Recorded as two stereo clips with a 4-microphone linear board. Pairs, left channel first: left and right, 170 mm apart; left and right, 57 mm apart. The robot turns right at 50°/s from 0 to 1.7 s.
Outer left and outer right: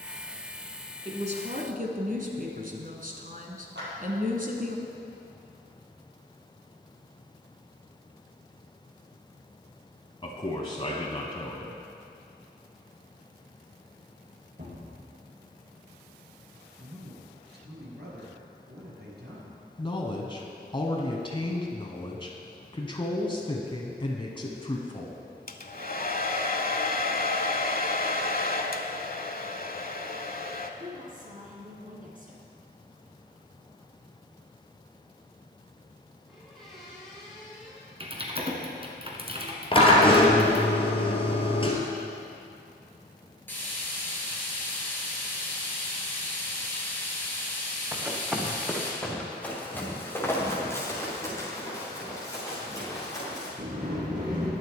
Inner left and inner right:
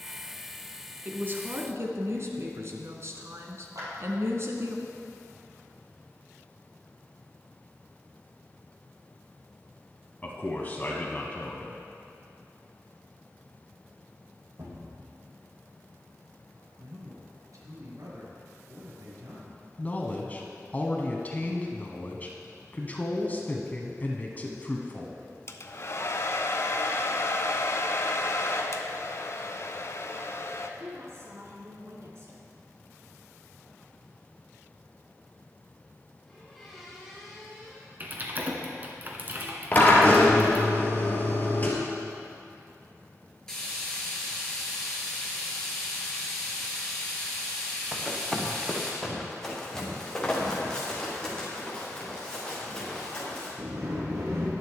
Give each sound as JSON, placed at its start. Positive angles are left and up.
{"t": 1.1, "sound": "a woman speaking", "azimuth_deg": -145, "distance_m": 1.8}
{"t": 3.8, "sound": "a clap", "side_deg": -75, "distance_m": 4.0}
{"t": 10.2, "sound": "a man speaking", "side_deg": 30, "distance_m": 1.2}
{"t": 14.6, "sound": "a cupboard door", "side_deg": -50, "distance_m": 4.0}
{"t": 16.8, "sound": "a man speaking", "side_deg": -65, "distance_m": 4.0}
{"t": 19.8, "sound": "a man speaking", "side_deg": 30, "distance_m": 1.3}
{"t": 25.5, "sound": "a hair dryer", "side_deg": 55, "distance_m": 0.7}
{"t": 30.8, "sound": "a woman speaking", "side_deg": -50, "distance_m": 2.5}
{"t": 36.3, "sound": "a squeak", "side_deg": 0, "distance_m": 4.0}
{"t": 38.0, "sound": "typing on a keyboard", "side_deg": -30, "distance_m": 1.6}
{"t": 39.7, "sound": "a drill", "side_deg": 30, "distance_m": 2.0}
{"t": 43.5, "sound": "frying", "side_deg": 10, "distance_m": 3.0}
{"t": 47.9, "sound": "running footsteps", "side_deg": -10, "distance_m": 1.5}
{"t": 53.6, "sound": "a sliding door", "side_deg": -55, "distance_m": 4.5}